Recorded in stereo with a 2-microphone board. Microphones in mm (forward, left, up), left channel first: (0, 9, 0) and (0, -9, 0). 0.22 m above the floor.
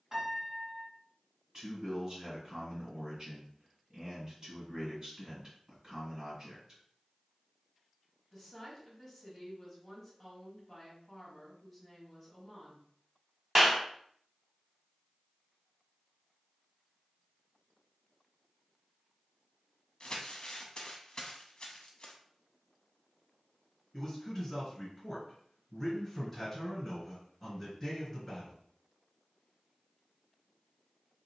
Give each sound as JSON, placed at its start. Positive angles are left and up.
{"t": 0.1, "sound": "a piano", "side_deg": -20, "distance_m": 2.0}
{"t": 1.5, "sound": "a man speaking", "side_deg": -35, "distance_m": 2.0}
{"t": 8.3, "sound": "a woman speaking", "side_deg": 10, "distance_m": 1.4}
{"t": 13.6, "sound": "a clap", "side_deg": -15, "distance_m": 1.0}
{"t": 20.0, "sound": "crumpling", "side_deg": 50, "distance_m": 0.6}
{"t": 23.9, "sound": "a man speaking", "side_deg": 20, "distance_m": 1.9}